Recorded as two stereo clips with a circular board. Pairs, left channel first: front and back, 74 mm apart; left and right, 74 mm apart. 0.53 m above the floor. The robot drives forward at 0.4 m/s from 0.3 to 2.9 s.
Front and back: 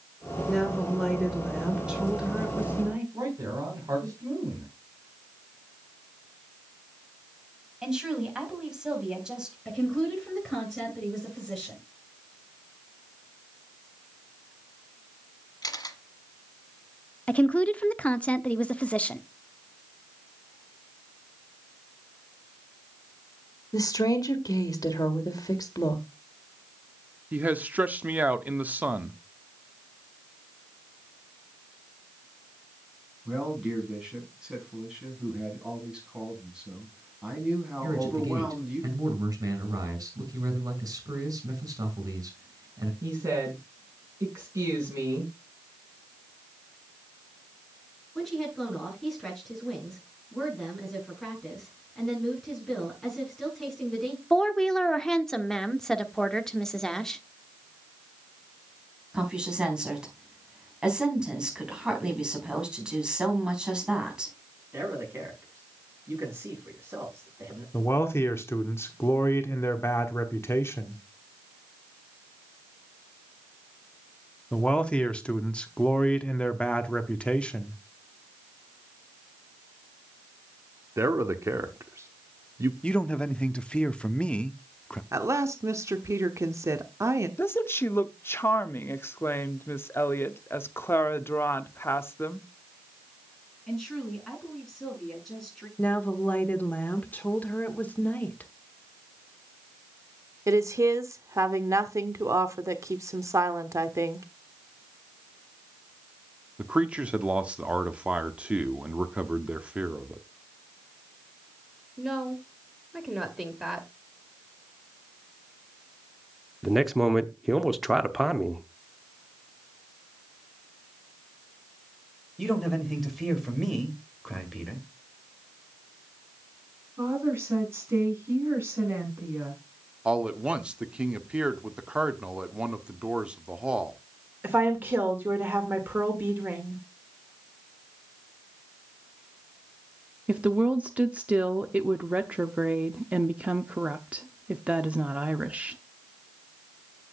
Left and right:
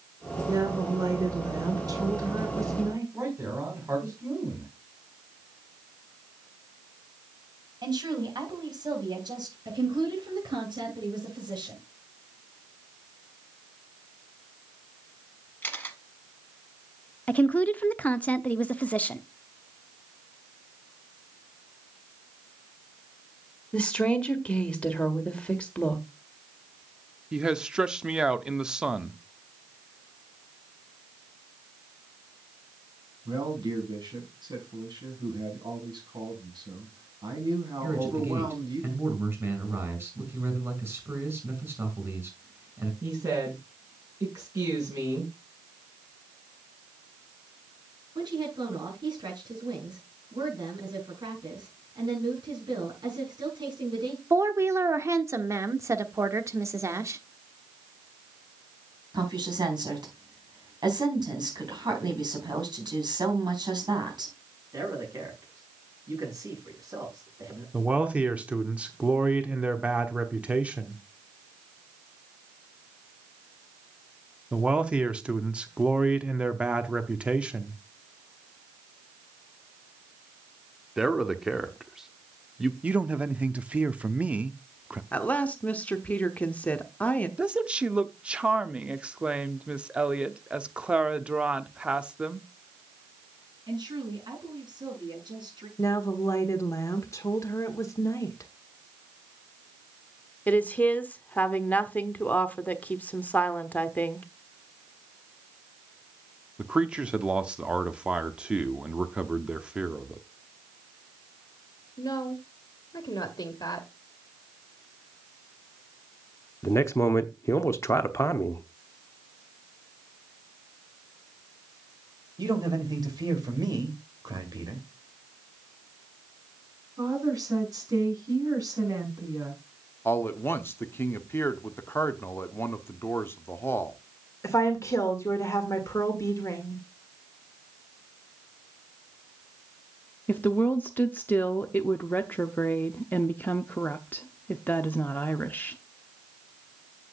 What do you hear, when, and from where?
0.5 s a woman speaking: 85° right, 2 m; by 3.0 s 115° right, 2.5 m
3.1 s a man speaking: 150° right, 4.5 m
7.8 s a woman speaking: 100° right, 4 m
9.7 s a woman speaking: 90° right, 7 m
15.6 s a camera shutter: 20° left, 1.3 m
17.3 s a woman speaking: 45° left, 0.7 m
23.7 s a woman speaking: 15° left, 1.6 m
27.3 s a man speaking: 155° right, 0.7 m
33.2 s a man speaking: 100° right, 5.5 m
37.8 s a man speaking: 145° right, 5 m
43.0 s a woman speaking: 130° right, 5.5 m
48.1 s a woman speaking: 85° right, 6 m
54.3 s a woman speaking: 80° right, 1.2 m
59.1 s a woman speaking: 105° right, 4 m
64.7 s a man speaking: 125° right, 6 m
67.7 s a man speaking: 25° right, 1.3 m
74.5 s a man speaking: 40° right, 1.1 m
81.0 s a man speaking: 175° right, 1.1 m
82.8 s a man speaking: 50° right, 0.6 m
85.1 s a woman speaking: 150° left, 0.9 m
87.4 s a woman speaking: 25° right, 0.8 m
93.7 s a woman speaking: 85° right, 6.5 m
95.8 s a woman speaking: 60° left, 1.1 m
100.5 s a woman speaking: 150° left, 1.0 m
106.6 s a man speaking: 140° right, 0.7 m
112.0 s a woman speaking: 95° left, 1.5 m
116.6 s a man speaking: 90° left, 0.8 m
122.4 s a man speaking: 90° right, 3 m
127.0 s a woman speaking: 125° right, 4.5 m
130.1 s a man speaking: 115° left, 0.9 m
134.4 s a woman speaking: 120° left, 2.0 m
140.3 s a woman speaking: 125° left, 0.7 m